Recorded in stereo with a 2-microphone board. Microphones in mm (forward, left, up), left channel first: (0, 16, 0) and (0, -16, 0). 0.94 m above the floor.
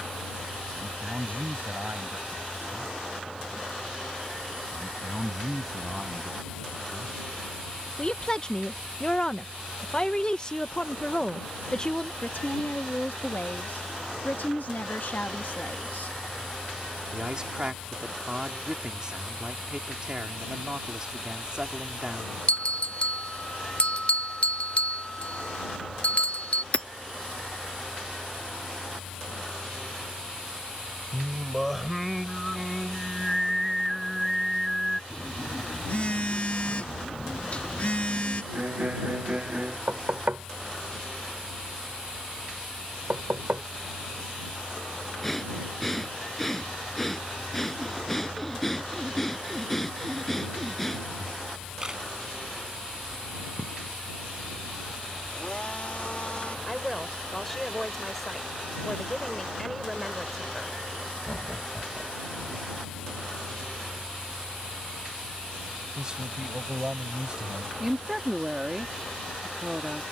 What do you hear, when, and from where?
0.7 s a man speaking: 80° right; by 2.9 s 75° right (ahead or behind)
4.7 s a man speaking: centre (ahead or behind)
8.0 s a woman speaking: 25° left (ahead or behind)
12.2 s a woman speaking: 75° left (ahead or behind)
17.1 s a man speaking: 25° right (ahead or behind)
22.5 s a bell: 35° left (ahead or behind)
26.7 s hammering: 50° left (ahead or behind)
31.1 s singing: centre (ahead or behind)
35.1 s a phone buzzing: 45° left (ahead or behind)
38.5 s a violin: 40° right (ahead or behind)
39.9 s knocking: 75° right (ahead or behind)
45.2 s breathing: 5° left (ahead or behind)
51.8 s a camera shutter: 25° right (ahead or behind)
53.6 s a thud: 35° left (ahead or behind)
55.3 s a blender: 45° left (ahead or behind)
56.7 s a woman speaking: 5° left (ahead or behind)
61.3 s laughter: 30° left (ahead or behind)
66.0 s a man speaking: 30° right (ahead or behind)
67.8 s a woman speaking: 15° right (ahead or behind)